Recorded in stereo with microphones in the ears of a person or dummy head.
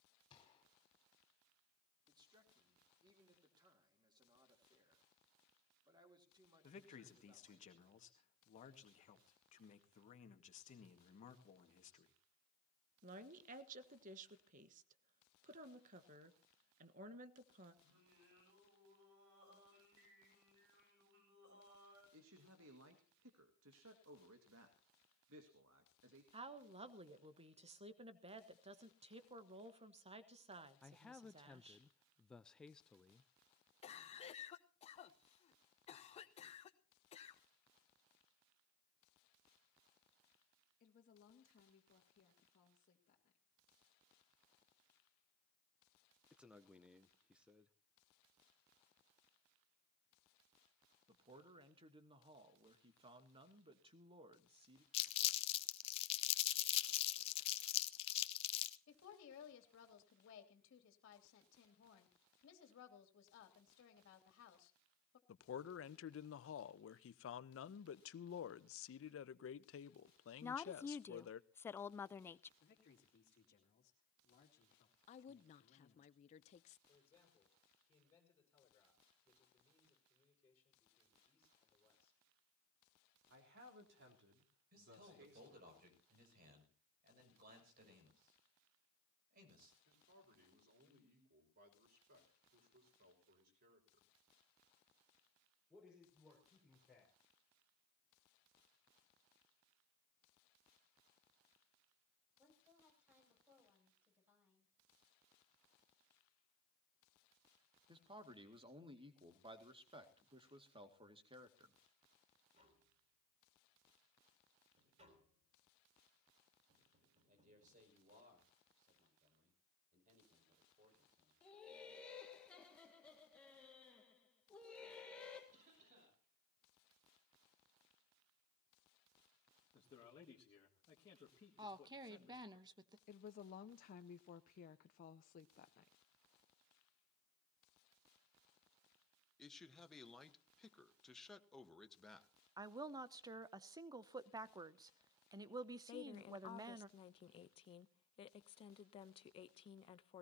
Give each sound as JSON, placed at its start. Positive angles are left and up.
{"t": 0.3, "sound": "a gunshot", "side_deg": 30, "distance_m": 4.5}
{"t": 2.1, "sound": "a man speaking", "side_deg": -25, "distance_m": 3.0}
{"t": 6.6, "sound": "a man speaking", "side_deg": 40, "distance_m": 1.8}
{"t": 13.0, "sound": "a woman speaking", "side_deg": -40, "distance_m": 1.3}
{"t": 17.8, "sound": "singing", "side_deg": -70, "distance_m": 8.0}
{"t": 22.1, "sound": "a man speaking", "side_deg": -65, "distance_m": 1.9}
{"t": 26.3, "sound": "a woman speaking", "side_deg": -35, "distance_m": 1.3}
{"t": 30.8, "sound": "a man speaking", "side_deg": 10, "distance_m": 0.5}
{"t": 33.8, "sound": "a cough", "side_deg": 30, "distance_m": 1.4}
{"t": 40.8, "sound": "a woman speaking", "side_deg": 45, "distance_m": 2.5}
{"t": 46.3, "sound": "a man speaking", "side_deg": -5, "distance_m": 0.8}
{"t": 51.1, "sound": "a man speaking", "side_deg": -30, "distance_m": 1.3}
{"t": 54.9, "sound": "crumpling", "side_deg": 35, "distance_m": 1.2}
{"t": 58.9, "sound": "a woman speaking", "side_deg": 70, "distance_m": 2.5}
{"t": 65.3, "sound": "a man speaking", "side_deg": 70, "distance_m": 0.9}
{"t": 70.4, "sound": "a woman speaking", "side_deg": 10, "distance_m": 0.5}
{"t": 72.6, "sound": "a man speaking", "side_deg": 45, "distance_m": 2.5}
{"t": 75.1, "sound": "a woman speaking", "side_deg": 35, "distance_m": 0.6}
{"t": 76.9, "sound": "a man speaking", "side_deg": 20, "distance_m": 6.0}
{"t": 83.3, "sound": "a man speaking", "side_deg": -65, "distance_m": 3.5}
{"t": 84.7, "sound": "a man speaking", "side_deg": -45, "distance_m": 6.5}
{"t": 89.8, "sound": "a man speaking", "side_deg": -55, "distance_m": 5.0}
{"t": 95.7, "sound": "a man speaking", "side_deg": 0, "distance_m": 5.5}
{"t": 102.4, "sound": "a woman speaking", "side_deg": -5, "distance_m": 7.5}
{"t": 107.9, "sound": "a man speaking", "side_deg": -25, "distance_m": 2.0}
{"t": 112.5, "sound": "tapping", "side_deg": -40, "distance_m": 4.5}
{"t": 117.3, "sound": "a man speaking", "side_deg": -40, "distance_m": 5.5}
{"t": 121.4, "sound": "laughter", "side_deg": 10, "distance_m": 1.9}
{"t": 125.5, "sound": "a cough", "side_deg": -40, "distance_m": 9.5}
{"t": 129.7, "sound": "a man speaking", "side_deg": 25, "distance_m": 2.0}
{"t": 131.6, "sound": "a woman speaking", "side_deg": -20, "distance_m": 1.1}
{"t": 133.1, "sound": "a woman speaking", "side_deg": 50, "distance_m": 0.6}
{"t": 139.4, "sound": "a man speaking", "side_deg": 5, "distance_m": 1.2}
{"t": 142.6, "sound": "a woman speaking", "side_deg": -25, "distance_m": 0.5}
{"t": 145.9, "sound": "a woman speaking", "side_deg": 25, "distance_m": 0.7}